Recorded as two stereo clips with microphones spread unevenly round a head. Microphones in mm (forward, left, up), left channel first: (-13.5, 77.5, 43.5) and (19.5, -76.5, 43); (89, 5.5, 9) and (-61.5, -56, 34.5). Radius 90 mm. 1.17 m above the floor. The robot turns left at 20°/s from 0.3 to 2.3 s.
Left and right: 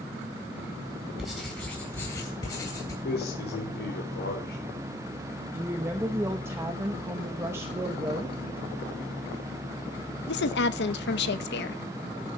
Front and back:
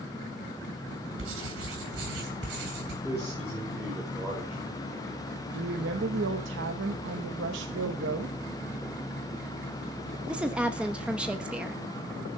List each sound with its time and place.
1.2 s writing: 170° right, 6 m; by 2.9 s 170° left, 6 m
3.0 s a man speaking: 120° left, 4.5 m
5.5 s a woman speaking: 155° right, 1.1 m
10.3 s a woman speaking: 115° left, 1.2 m